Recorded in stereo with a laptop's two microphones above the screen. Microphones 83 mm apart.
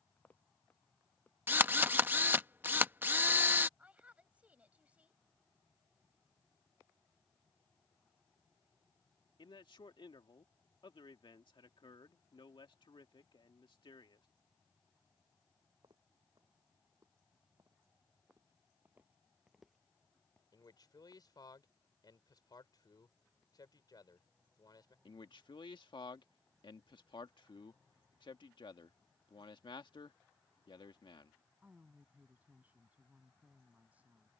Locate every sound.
0.2 s footsteps: 15° left (ahead or behind); by 1.4 s 20° left (ahead or behind)
1.5 s a drill: 25° right (ahead or behind)
3.8 s a woman speaking: 15° right (ahead or behind)
9.4 s a man speaking: 70° left (ahead or behind)
15.8 s footsteps: 60° right (ahead or behind); by 20.4 s 20° left (ahead or behind)
20.5 s a man speaking: 50° left (ahead or behind)
25.1 s a man speaking: 70° left (ahead or behind)
31.6 s a woman speaking: 20° right (ahead or behind)